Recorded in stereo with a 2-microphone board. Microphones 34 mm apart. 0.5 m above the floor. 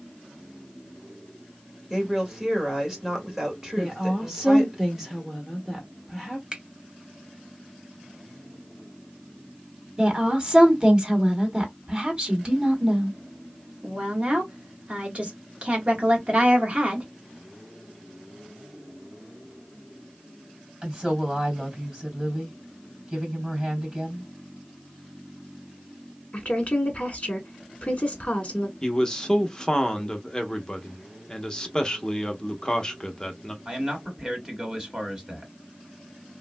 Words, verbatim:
Gabriel theorized, not without truth, there are some things, however, that perhaps There are some things, however, that perhaps you do not know. Well, now, I just can't recollect that I ever had. And so will I love you, said Lily, giving him her hand again. After entering the pasture, the princess paused and looked. He was so fond of everybody, and especially of Lukashka that night. I am not prepared to go as far as that.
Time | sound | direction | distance
1.9 | a woman speaking | 15° right (ahead or behind) | 1.5 m
3.8 | a woman speaking | 15° right (ahead or behind) | 1.4 m
6.5 | a finger snap | 30° right (ahead or behind) | 0.7 m
10.0 | a woman speaking | 35° right (ahead or behind) | 1.3 m
13.8 | a woman speaking | 40° right (ahead or behind) | 1.5 m
20.8 | a woman speaking | 30° right (ahead or behind) | 2.5 m
26.3 | a woman speaking | 35° left (ahead or behind) | 1.1 m
28.8 | a man speaking | 20° left (ahead or behind) | 0.6 m
33.6 | a man speaking | 25° right (ahead or behind) | 1.5 m